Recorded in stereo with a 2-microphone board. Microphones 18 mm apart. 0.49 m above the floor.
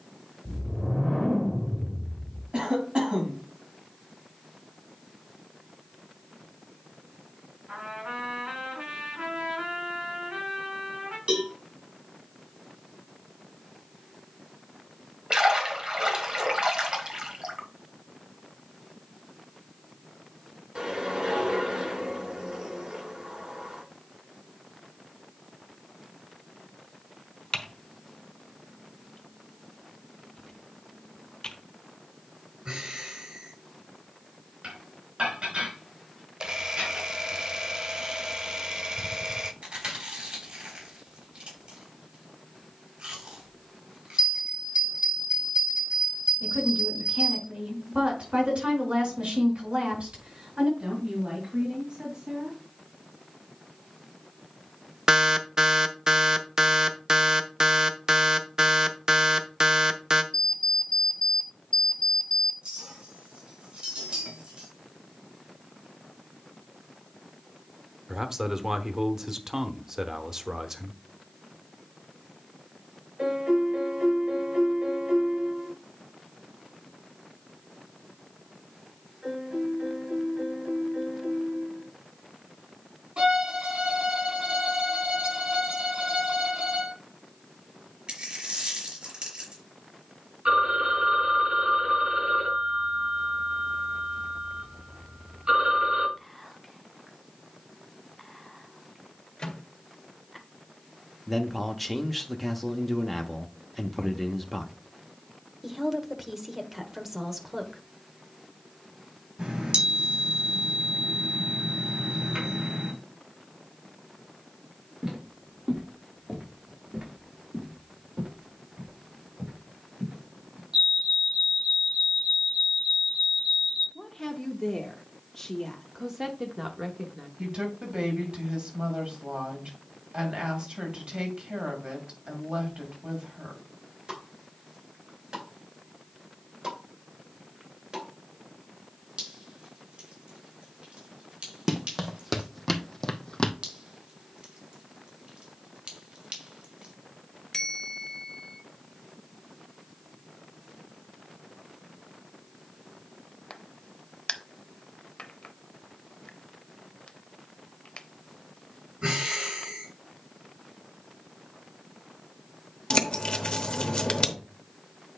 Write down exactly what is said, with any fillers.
They couldn't do it mechanically, but by the time the last machine collapsed, an... Don't you like reading? Said Sarah. Perhaps that is why he holds his tongue, said Alice, rising. Then Paul changed the castle into an apple and put it in his pocket. He held up the piece he had cut from Saul's cloak. What have you there? She asked. Cosette did not recognize. He took the baby to his mother's lodge and asked her to take care of it and left it with her.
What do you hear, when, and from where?
0.5 s a whoosh: 5° right (ahead or behind), 1.4 m
2.5 s a cough: 55° right (ahead or behind), 3.5 m
7.7 s a trumpet: 55° right (ahead or behind), 4 m
11.3 s a cowbell: 60° right (ahead or behind), 4.5 m
15.3 s a splash: 40° right (ahead or behind), 1.5 m
20.8 s a whoosh: 50° right (ahead or behind), 1.7 m
27.5 s typing on a keyboard: 45° left (ahead or behind), 1.1 m
32.6 s breathing: 55° right (ahead or behind), 1.9 m
34.6 s dishes clattering: 75° right (ahead or behind), 4.5 m
36.4 s a camera shutter: 50° right (ahead or behind), 0.9 m
39.6 s chewing: 60° right (ahead or behind), 3.5 m
44.2 s a bell: 80° right, 4 m
46.4 s a woman speaking: 70° right (ahead or behind), 5 m
50.8 s a woman speaking: 50° right (ahead or behind), 3 m
55.1 s an alarm: 30° right (ahead or behind), 0.7 m
60.3 s an alarm clock: 45° left (ahead or behind), 0.8 m
62.6 s a clink: 60° right (ahead or behind), 3.5 m
68.1 s a man speaking: 25° right (ahead or behind), 0.9 m
73.2 s a piano: 70° right (ahead or behind), 4.5 m
79.2 s a piano: 80° right, 4 m
83.2 s a violin: 60° right (ahead or behind), 4.5 m
88.1 s a dropped coin: 55° right (ahead or behind), 3.5 m
90.5 s a phone ringing: 70° right (ahead or behind), 4 m
96.2 s whispering: 5° right (ahead or behind), 1.5 m
99.4 s a microwave: 50° left (ahead or behind), 1.8 m
101.3 s a man speaking: 5° left (ahead or behind), 0.7 m
105.6 s a woman speaking: 10° right (ahead or behind), 1.3 m
109.4 s a chime: 65° right (ahead or behind), 3.5 m
115.0 s footsteps: 45° right (ahead or behind), 3 m; by 120.6 s 75° right (ahead or behind), 6 m
120.7 s a fire alarm: 35° right (ahead or behind), 2.5 m
124.0 s a woman speaking: 30° left (ahead or behind), 0.8 m
126.0 s a woman speaking: 20° right (ahead or behind), 0.9 m
127.4 s a woman speaking: 55° right (ahead or behind), 2.5 m
134.1 s a pop: 40° right (ahead or behind), 2.5 m
139.2 s dripping: 70° right (ahead or behind), 4.5 m
141.7 s running footsteps: 20° right (ahead or behind), 1.4 m; by 143.5 s 50° left (ahead or behind), 1.1 m
143.6 s dripping: 60° right (ahead or behind), 2 m
147.5 s a bell: 30° left (ahead or behind), 1.0 m
153.5 s a crack: 80° left, 0.6 m
159.0 s breathing: 65° right (ahead or behind), 3.5 m
162.9 s a bird: 55° left (ahead or behind), 0.9 m